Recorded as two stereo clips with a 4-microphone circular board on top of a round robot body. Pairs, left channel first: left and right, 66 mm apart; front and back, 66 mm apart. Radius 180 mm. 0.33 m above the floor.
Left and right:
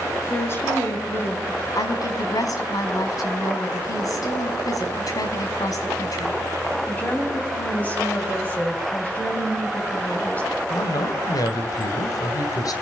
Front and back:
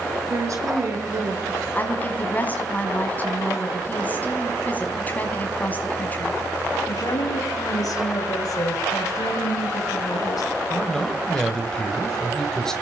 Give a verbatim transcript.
There is very little I would give the rest of my life to know whether he is still in prison tramping across the country. Germany has no bases, but where do you need the headquarters? I don't know. Wherever you, wherever you put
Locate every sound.
0.3 s a woman speaking: 140° left, 6 m; by 1.6 s 145° left, 7 m
1.8 s a woman speaking: 65° left, 5 m
6.9 s a woman speaking: 25° left, 4.5 m
10.7 s a man speaking: 85° left, 2.5 m